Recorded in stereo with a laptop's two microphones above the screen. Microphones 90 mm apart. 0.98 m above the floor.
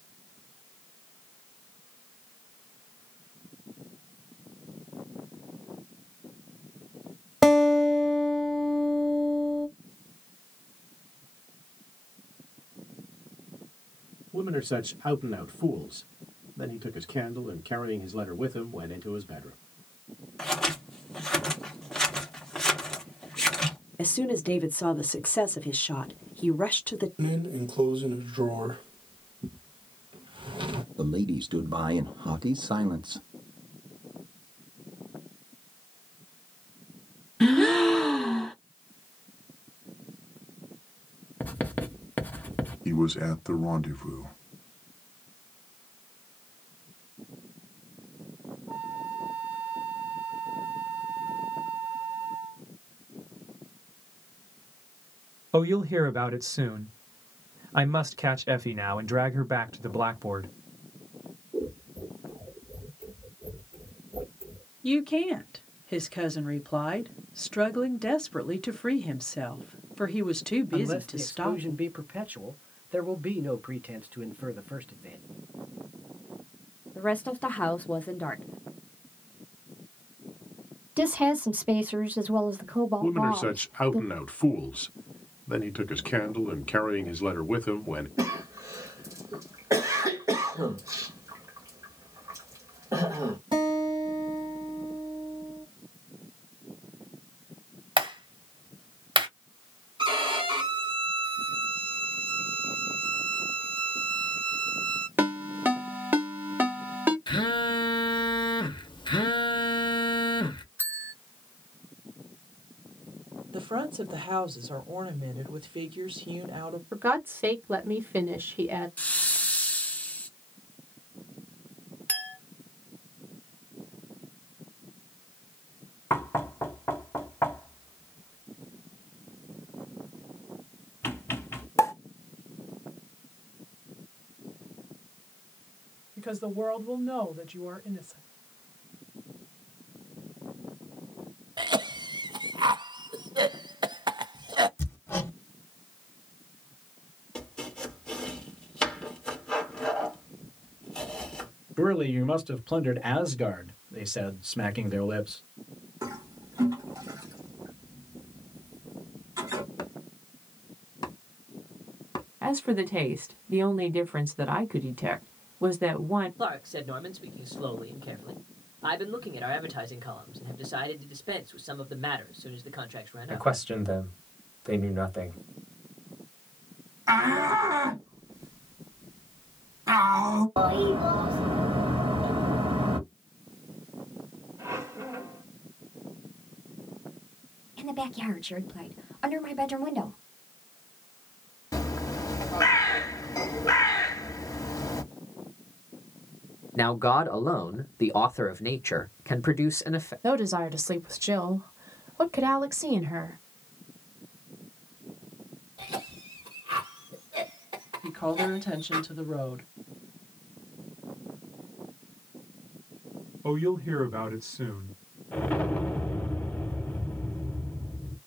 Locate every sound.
7.4 s a guitar: centre (ahead or behind), 1.0 m
14.3 s a man speaking: 55° right (ahead or behind), 1.0 m
20.4 s scissors: 5° left (ahead or behind), 0.8 m
24.0 s a woman speaking: 20° left (ahead or behind), 0.7 m
27.2 s a drawer: 65° right (ahead or behind), 0.6 m
31.0 s a man speaking: 55° right (ahead or behind), 0.6 m
37.4 s a gasp: 5° left (ahead or behind), 0.7 m
41.4 s writing: 20° left (ahead or behind), 0.6 m
42.9 s a man speaking: centre (ahead or behind), 0.7 m
48.7 s a flute: 20° right (ahead or behind), 0.9 m
55.5 s a man speaking: 35° right (ahead or behind), 0.6 m
61.5 s scissors: 40° right (ahead or behind), 1.6 m
64.8 s a woman speaking: 10° left (ahead or behind), 0.6 m
70.7 s a man speaking: 15° right (ahead or behind), 0.7 m
77.0 s a woman speaking: 20° left (ahead or behind), 0.6 m
81.0 s a woman speaking: 15° right (ahead or behind), 0.8 m
83.0 s a man speaking: 15° left (ahead or behind), 0.7 m
88.2 s a cough: 35° right (ahead or behind), 1.6 m
93.5 s a guitar: 60° right (ahead or behind), 1.5 m
98.0 s a clap: 70° right (ahead or behind), 1.4 m
100.0 s a violin: 60° right (ahead or behind), 1.3 m
105.2 s a ringtone: 25° right (ahead or behind), 0.8 m
107.3 s a phone buzzing: 55° left (ahead or behind), 0.6 m
110.8 s a bell: 20° left (ahead or behind), 0.8 m
113.5 s a woman speaking: 70° right (ahead or behind), 1.2 m
116.9 s a woman speaking: 20° right (ahead or behind), 1.0 m
119.0 s a hiss: 15° left (ahead or behind), 0.6 m
122.1 s a clink: 15° left (ahead or behind), 0.8 m
126.1 s knocking: 25° left (ahead or behind), 0.5 m
131.8 s a pop: 30° left (ahead or behind), 0.6 m
136.2 s a woman speaking: centre (ahead or behind), 1.0 m
141.6 s a cough: 55° right (ahead or behind), 0.6 m
144.8 s hammering: 25° left (ahead or behind), 0.8 m
147.3 s chopping: 10° left (ahead or behind), 0.8 m
151.8 s a man speaking: 5° right (ahead or behind), 0.8 m
156.0 s a toilet flushing: 40° right (ahead or behind), 1.5 m
159.8 s chopping: 50° left (ahead or behind), 0.8 m
162.4 s a woman speaking: 20° right (ahead or behind), 0.6 m
166.4 s a man speaking: 50° right (ahead or behind), 1.2 m
173.3 s a man speaking: centre (ahead or behind), 1.2 m
177.1 s a shout: 40° right (ahead or behind), 1.6 m
180.6 s a toilet flushing: 80° right, 1.2 m
184.6 s a squeak: 35° right (ahead or behind), 1.6 m
187.8 s a woman speaking: centre (ahead or behind), 1.2 m
191.7 s a bird: 40° left (ahead or behind), 0.7 m
196.8 s a man speaking: 30° left (ahead or behind), 0.5 m
200.2 s a woman speaking: 30° right (ahead or behind), 1.0 m
205.8 s a cough: 65° right (ahead or behind), 1.3 m
208.0 s a woman speaking: 10° left (ahead or behind), 1.1 m
213.4 s a man speaking: 35° right (ahead or behind), 0.9 m
215.3 s an explosion: 15° left (ahead or behind), 1.0 m